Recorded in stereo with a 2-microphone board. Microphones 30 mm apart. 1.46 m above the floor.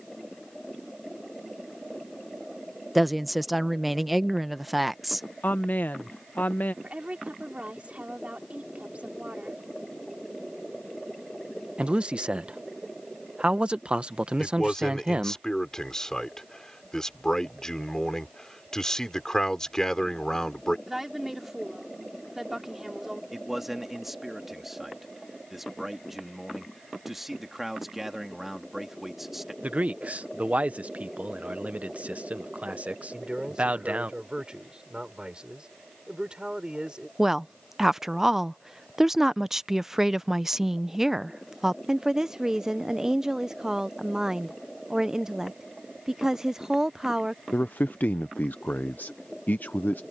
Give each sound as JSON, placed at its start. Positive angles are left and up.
{"t": 3.0, "sound": "a woman speaking", "side_deg": 0}
{"t": 5.4, "sound": "a woman speaking", "side_deg": 75}
{"t": 6.8, "sound": "a woman speaking", "side_deg": -45}
{"t": 11.8, "sound": "a man speaking", "side_deg": -35}
{"t": 14.4, "sound": "a man speaking", "side_deg": 20}
{"t": 20.9, "sound": "a woman speaking", "side_deg": -10}
{"t": 23.3, "sound": "a man speaking", "side_deg": -10}
{"t": 29.6, "sound": "a man speaking", "side_deg": -50}
{"t": 33.1, "sound": "a man speaking", "side_deg": -30}
{"t": 37.2, "sound": "a woman speaking", "side_deg": -15}
{"t": 41.9, "sound": "a woman speaking", "side_deg": -20}
{"t": 47.5, "sound": "a man speaking", "side_deg": 85}